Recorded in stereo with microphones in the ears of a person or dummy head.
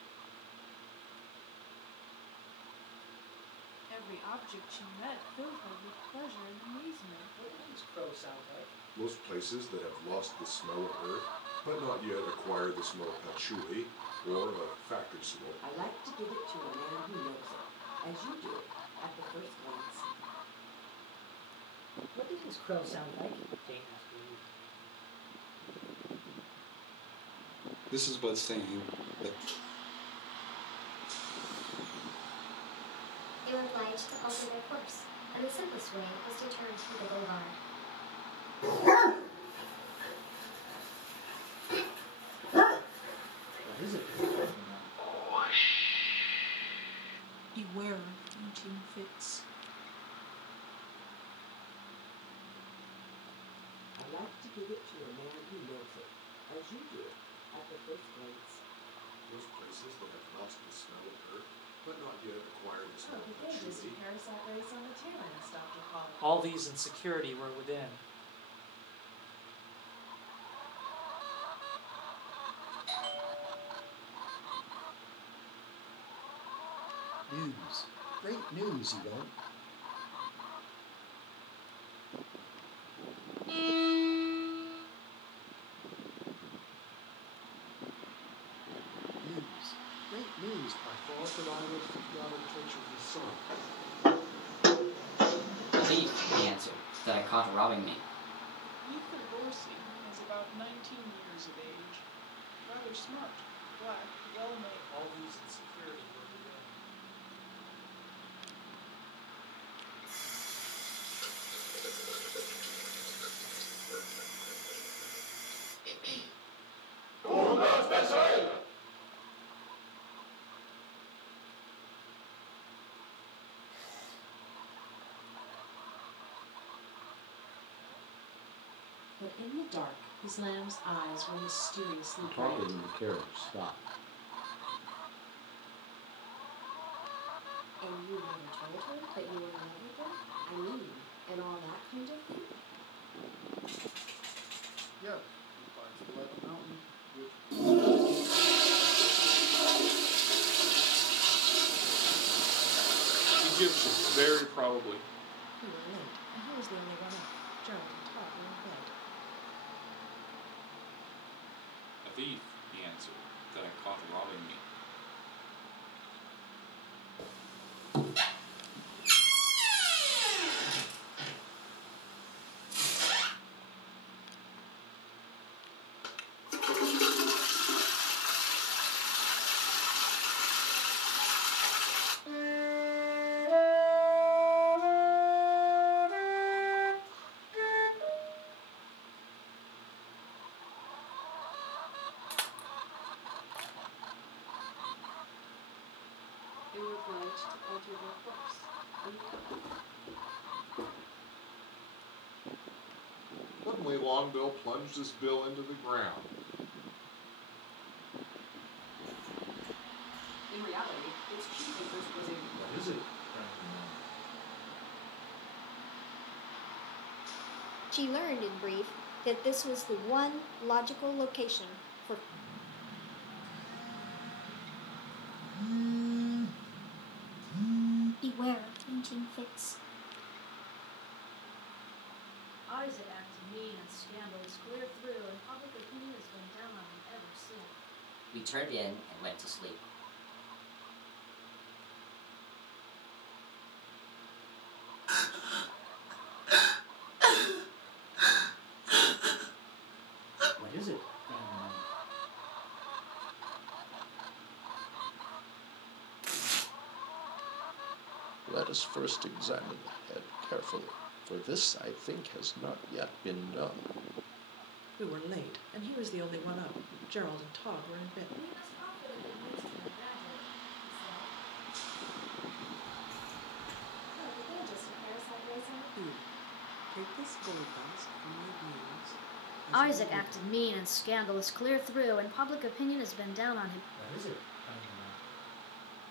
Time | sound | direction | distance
3.9 | a woman speaking | 35° left (ahead or behind) | 0.8 m
7.4 | a man speaking | 15° right (ahead or behind) | 3 m
8.9 | a man speaking | 65° right (ahead or behind) | 2.5 m
15.6 | a woman speaking | 15° right (ahead or behind) | 1.3 m
22.1 | a man speaking | 80° right | 3.5 m
27.9 | a man speaking | 10° left (ahead or behind) | 0.8 m
29.4 | a microwave | 10° right (ahead or behind) | 2.5 m
33.5 | a woman speaking | 80° right | 3 m
38.6 | a dog barking | 25° left (ahead or behind) | 2.5 m
43.6 | a man speaking | 70° right (ahead or behind) | 2.0 m
45.0 | a whoosh | 30° left (ahead or behind) | 0.5 m
47.5 | a woman speaking | 40° right (ahead or behind) | 0.7 m
54.0 | a woman speaking | 30° left (ahead or behind) | 1.7 m
59.3 | a man speaking | 65° right (ahead or behind) | 1.5 m
63.0 | a woman speaking | 30° right (ahead or behind) | 3 m
66.2 | a man speaking | 15° right (ahead or behind) | 0.7 m
72.9 | a bell | 35° right (ahead or behind) | 3.5 m
77.3 | a man speaking | 60° left (ahead or behind) | 0.7 m
83.5 | a violin | 50° right (ahead or behind) | 0.9 m
89.2 | a man speaking | 5° left (ahead or behind) | 0.7 m
90.8 | a man speaking | 5° right (ahead or behind) | 1.2 m
93.5 | footsteps | 25° right (ahead or behind) | 3 m
95.8 | a man speaking | 55° right (ahead or behind) | 2.5 m
98.8 | a woman speaking | 50° right (ahead or behind) | 1.3 m
104.9 | a man speaking | 55° right (ahead or behind) | 3.5 m
110.1 | a running tap | 5° right (ahead or behind) | 2.5 m
115.8 | a cough | 5° right (ahead or behind) | 2 m
117.2 | a shout | 20° right (ahead or behind) | 1.6 m
123.7 | a squeak | 15° right (ahead or behind) | 1.9 m
129.2 | a woman speaking | 50° right (ahead or behind) | 3.5 m
132.2 | a man speaking | 35° right (ahead or behind) | 0.6 m
137.8 | a woman speaking | 55° right (ahead or behind) | 0.9 m
143.6 | typing on a keyboard | 15° right (ahead or behind) | 1.8 m
145.0 | a man speaking | 30° right (ahead or behind) | 1.0 m
147.5 | a toilet flushing | 65° right (ahead or behind) | 0.9 m
153.4 | a man speaking | 10° right (ahead or behind) | 1.0 m
155.6 | a woman speaking | 50° right (ahead or behind) | 0.7 m
162.1 | a man speaking | 45° right (ahead or behind) | 1.2 m
167.2 | a squeak | 60° right (ahead or behind) | 2 m
172.7 | tearing paper | 35° right (ahead or behind) | 4 m
176.0 | a toilet flushing | 80° left | 0.6 m
182.3 | a flute | 10° right (ahead or behind) | 0.9 m
188.0 | a piano | 45° right (ahead or behind) | 1.5 m
192.3 | crushing | 15° left (ahead or behind) | 0.5 m
196.7 | a woman speaking | 35° right (ahead or behind) | 4 m
199.3 | a thud | 15° right (ahead or behind) | 3 m
203.7 | a man speaking | 25° left (ahead or behind) | 1.1 m
208.6 | footsteps | 20° right (ahead or behind) | 2.5 m
210.5 | a man speaking | 25° right (ahead or behind) | 3.5 m
212.6 | a man speaking | 80° right | 2 m
217.9 | a woman speaking | 50° left (ahead or behind) | 0.6 m
222.3 | a phone buzzing | 75° right (ahead or behind) | 2 m
228.2 | a woman speaking | 15° left (ahead or behind) | 0.7 m
232.7 | a woman speaking | 15° right (ahead or behind) | 1.8 m
238.3 | a man speaking | 30° right (ahead or behind) | 4 m
245.1 | crying | 80° right | 1.4 m
250.6 | a man speaking | 15° right (ahead or behind) | 3.5 m
256.2 | tearing paper | 60° right (ahead or behind) | 0.5 m
258.5 | a man speaking | 25° right (ahead or behind) | 0.6 m
265.0 | a woman speaking | 40° right (ahead or behind) | 0.6 m
268.4 | a woman speaking | 85° right | 4 m
272.6 | footsteps | 25° right (ahead or behind) | 2.0 m
274.1 | a woman speaking | 30° right (ahead or behind) | 3.5 m
276.0 | a woman speaking | 70° right (ahead or behind) | 0.8 m
279.7 | a woman speaking | 55° left (ahead or behind) | 0.5 m
284.0 | a man speaking | 20° left (ahead or behind) | 2 m